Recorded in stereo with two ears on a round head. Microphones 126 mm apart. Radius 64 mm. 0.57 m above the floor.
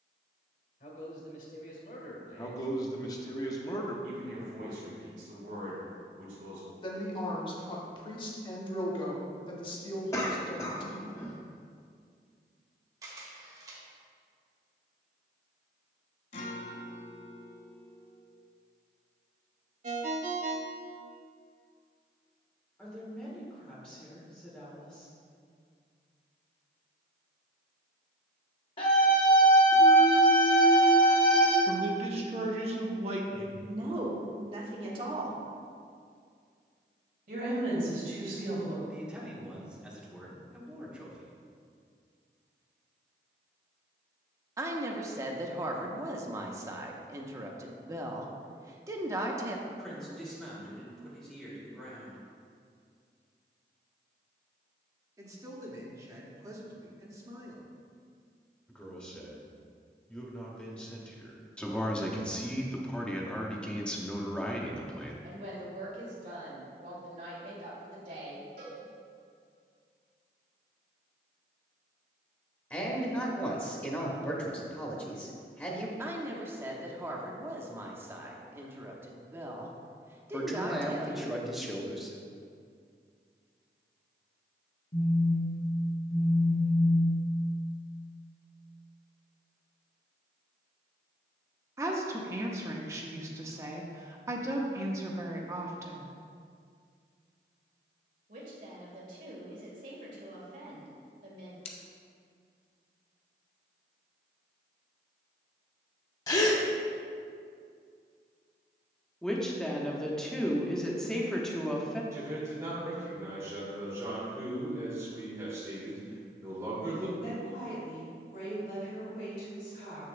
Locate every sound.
0.8 s a man speaking: 60° left (ahead or behind), 1.7 m
2.4 s a man speaking: 25° left (ahead or behind), 0.8 m
4.0 s a man speaking: 60° right (ahead or behind), 2 m
6.8 s a woman speaking: 35° left (ahead or behind), 1.2 m
10.1 s a cough: 20° left (ahead or behind), 1.1 m
13.0 s a camera shutter: 25° right (ahead or behind), 1.2 m
16.3 s a guitar: 55° left (ahead or behind), 0.7 m
19.8 s a ringtone: 55° right (ahead or behind), 0.7 m
22.8 s a woman speaking: 5° left (ahead or behind), 2 m
28.8 s a scream: 35° left (ahead or behind), 1.0 m
31.7 s a man speaking: 45° right (ahead or behind), 0.9 m
33.6 s a woman speaking: 40° right (ahead or behind), 1.1 m
37.3 s a woman speaking: 60° right (ahead or behind), 2.5 m
38.9 s a man speaking: 5° right (ahead or behind), 1.3 m
44.6 s a woman speaking: 20° right (ahead or behind), 0.6 m
49.7 s a man speaking: 5° left (ahead or behind), 2.5 m
55.2 s a man speaking: 25° right (ahead or behind), 1.1 m
58.7 s a man speaking: 10° left (ahead or behind), 1.1 m
61.6 s a man speaking: 5° left (ahead or behind), 0.7 m
65.2 s a woman speaking: 55° right (ahead or behind), 2.5 m
68.6 s a cowbell: 60° right (ahead or behind), 2.5 m
72.7 s a man speaking: 15° left (ahead or behind), 0.9 m
76.0 s a woman speaking: 20° right (ahead or behind), 0.8 m
80.3 s a man speaking: centre (ahead or behind), 0.8 m
84.9 s a phone buzzing: 30° left (ahead or behind), 0.7 m
91.8 s a woman speaking: 20° right (ahead or behind), 0.8 m
98.3 s a woman speaking: 60° right (ahead or behind), 1.9 m
101.7 s scissors: 40° left (ahead or behind), 0.7 m
106.3 s a gasp: 30° left (ahead or behind), 0.7 m
109.2 s a woman speaking: 5° left (ahead or behind), 0.8 m
112.1 s a man speaking: 20° right (ahead or behind), 1.6 m
117.2 s a woman speaking: 60° left (ahead or behind), 2 m